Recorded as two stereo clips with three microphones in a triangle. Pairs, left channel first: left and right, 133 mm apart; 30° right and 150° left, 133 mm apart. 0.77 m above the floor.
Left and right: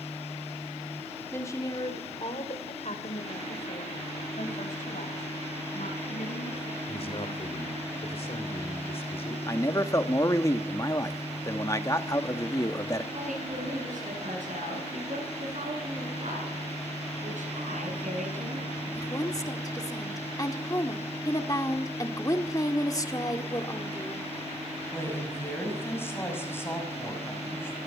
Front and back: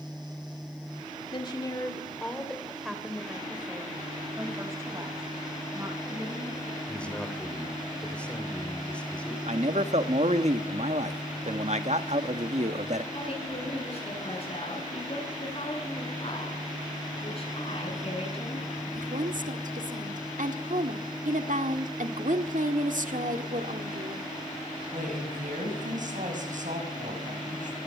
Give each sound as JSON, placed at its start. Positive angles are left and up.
{"t": 1.3, "sound": "a woman speaking", "azimuth_deg": 20, "distance_m": 2.0}
{"t": 6.8, "sound": "a man speaking", "azimuth_deg": 50, "distance_m": 3.5}
{"t": 9.5, "sound": "a man speaking", "azimuth_deg": 150, "distance_m": 1.1}
{"t": 13.1, "sound": "a woman speaking", "azimuth_deg": -70, "distance_m": 9.0}
{"t": 18.9, "sound": "a woman speaking", "azimuth_deg": 155, "distance_m": 1.6}
{"t": 24.9, "sound": "a woman speaking", "azimuth_deg": 165, "distance_m": 6.0}